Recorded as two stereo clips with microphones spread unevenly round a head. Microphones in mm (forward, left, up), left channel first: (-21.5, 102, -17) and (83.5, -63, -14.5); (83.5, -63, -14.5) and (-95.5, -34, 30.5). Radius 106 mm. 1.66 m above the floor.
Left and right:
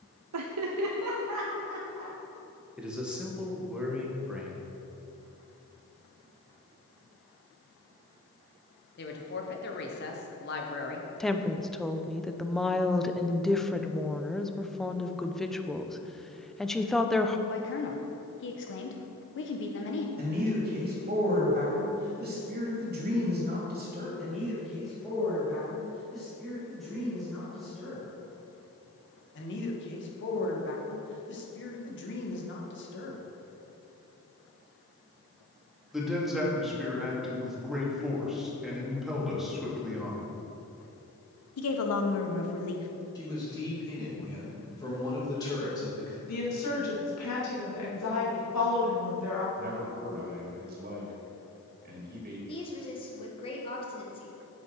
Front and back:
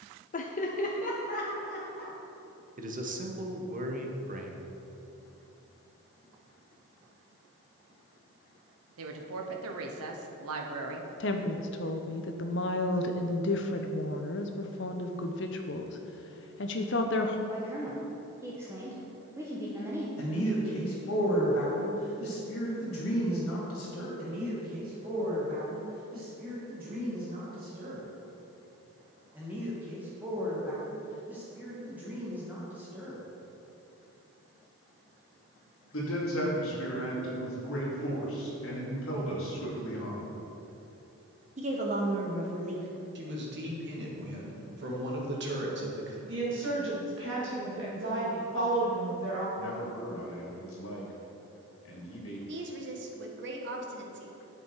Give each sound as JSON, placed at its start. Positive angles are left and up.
{"t": 0.3, "sound": "laughter", "azimuth_deg": -60, "distance_m": 0.6}
{"t": 2.8, "sound": "a man speaking", "azimuth_deg": -145, "distance_m": 1.3}
{"t": 9.0, "sound": "a woman speaking", "azimuth_deg": 170, "distance_m": 1.1}
{"t": 11.2, "sound": "a woman speaking", "azimuth_deg": 35, "distance_m": 0.7}
{"t": 17.5, "sound": "a woman speaking", "azimuth_deg": 100, "distance_m": 0.9}
{"t": 20.2, "sound": "a man speaking", "azimuth_deg": -10, "distance_m": 2.5}
{"t": 24.2, "sound": "a man speaking", "azimuth_deg": -150, "distance_m": 3.5}
{"t": 29.4, "sound": "a man speaking", "azimuth_deg": 90, "distance_m": 1.8}
{"t": 35.9, "sound": "a man speaking", "azimuth_deg": 30, "distance_m": 2.5}
{"t": 41.6, "sound": "a woman speaking", "azimuth_deg": 115, "distance_m": 1.1}
{"t": 43.1, "sound": "a man speaking", "azimuth_deg": -165, "distance_m": 2.0}
{"t": 46.3, "sound": "a woman speaking", "azimuth_deg": 130, "distance_m": 2.5}
{"t": 49.5, "sound": "a man speaking", "azimuth_deg": -10, "distance_m": 2.5}
{"t": 52.5, "sound": "a woman speaking", "azimuth_deg": -170, "distance_m": 1.4}